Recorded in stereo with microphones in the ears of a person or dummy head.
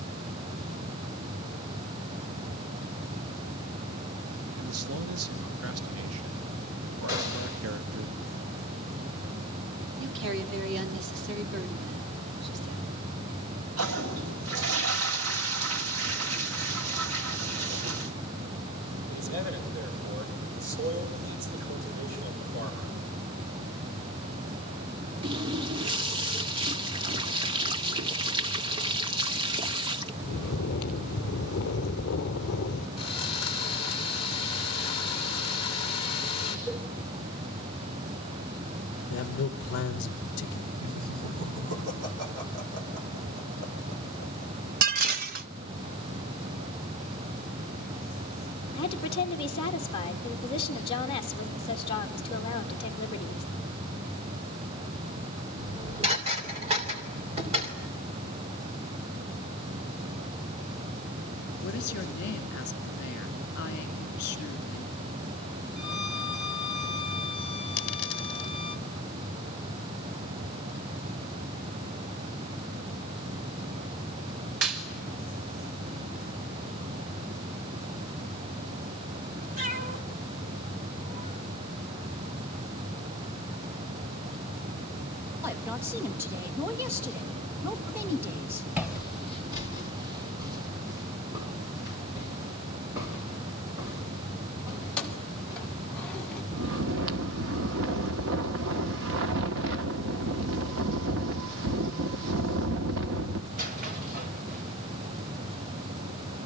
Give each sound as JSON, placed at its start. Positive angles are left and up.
{"t": 4.5, "sound": "a man speaking", "side_deg": -80, "distance_m": 1.0}
{"t": 7.1, "sound": "a gunshot", "side_deg": -15, "distance_m": 6.5}
{"t": 10.0, "sound": "a woman speaking", "side_deg": -70, "distance_m": 2.5}
{"t": 13.8, "sound": "a toilet flushing", "side_deg": -85, "distance_m": 2.5}
{"t": 19.1, "sound": "a man speaking", "side_deg": -75, "distance_m": 5.5}
{"t": 25.2, "sound": "a running tap", "side_deg": -20, "distance_m": 0.5}
{"t": 30.2, "sound": "snoring", "side_deg": 60, "distance_m": 3.5}
{"t": 33.0, "sound": "sawing", "side_deg": 25, "distance_m": 5.0}
{"t": 36.7, "sound": "a cowbell", "side_deg": 0, "distance_m": 1.0}
{"t": 39.1, "sound": "a man speaking", "side_deg": 60, "distance_m": 1.0}
{"t": 40.8, "sound": "laughter", "side_deg": -60, "distance_m": 5.0}
{"t": 44.8, "sound": "dishes clattering", "side_deg": -45, "distance_m": 0.6}
{"t": 48.7, "sound": "a woman speaking", "side_deg": 25, "distance_m": 2.5}
{"t": 55.6, "sound": "dishes clattering", "side_deg": -30, "distance_m": 3.0}
{"t": 61.6, "sound": "a woman speaking", "side_deg": 55, "distance_m": 2.5}
{"t": 65.8, "sound": "a violin", "side_deg": 0, "distance_m": 1.9}
{"t": 67.8, "sound": "a dropped coin", "side_deg": 50, "distance_m": 1.0}
{"t": 74.6, "sound": "a clap", "side_deg": -80, "distance_m": 4.5}
{"t": 79.6, "sound": "a cat meowing", "side_deg": -35, "distance_m": 1.7}
{"t": 85.4, "sound": "a woman speaking", "side_deg": -10, "distance_m": 2.0}
{"t": 88.8, "sound": "footsteps", "side_deg": -5, "distance_m": 1.3}
{"t": 94.8, "sound": "keys jangling", "side_deg": 10, "distance_m": 2.0}
{"t": 96.5, "sound": "snoring", "side_deg": -60, "distance_m": 1.1}
{"t": 103.5, "sound": "a squeak", "side_deg": -40, "distance_m": 1.1}